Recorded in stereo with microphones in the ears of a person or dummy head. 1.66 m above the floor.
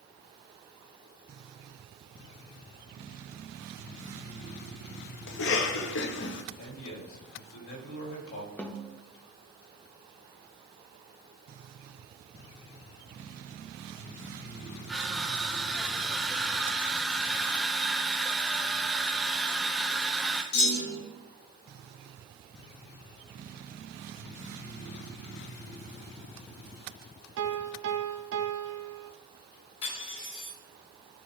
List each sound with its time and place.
5.3 s a cough: 70° left (ahead or behind), 1.0 m
6.6 s a man speaking: 85° left, 3.5 m
8.6 s a snare drum: centre (ahead or behind), 0.6 m
14.9 s crushing: 5° right (ahead or behind), 0.8 m
20.5 s a clunk: 70° left (ahead or behind), 3 m
27.4 s a piano: 65° right (ahead or behind), 0.9 m
29.8 s cutlery clinking: 75° left (ahead or behind), 3.5 m